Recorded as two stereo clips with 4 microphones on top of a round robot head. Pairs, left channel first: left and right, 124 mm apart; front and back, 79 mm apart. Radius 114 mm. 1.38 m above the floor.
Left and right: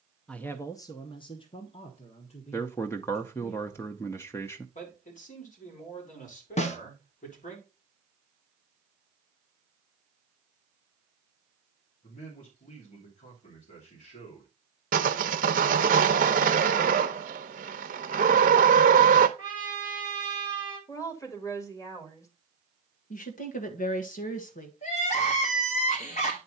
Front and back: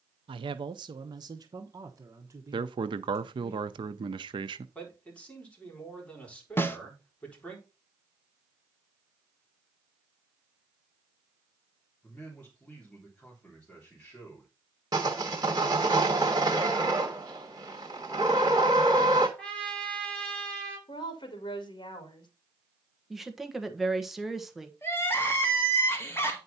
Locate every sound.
0.3 s a man speaking: 175° left, 0.6 m; by 3.5 s 125° left, 2 m
2.5 s a man speaking: 165° left, 0.7 m
4.8 s a man speaking: 75° left, 4.5 m
6.6 s a snare drum: 65° left, 1.3 m
12.0 s a man speaking: 75° left, 3.5 m
14.9 s sawing: 115° right, 0.7 m
19.4 s a trumpet: 80° left, 5.5 m
20.9 s a woman speaking: 25° left, 2 m
23.1 s a woman speaking: 95° left, 1.3 m
24.8 s crying: 60° left, 2.5 m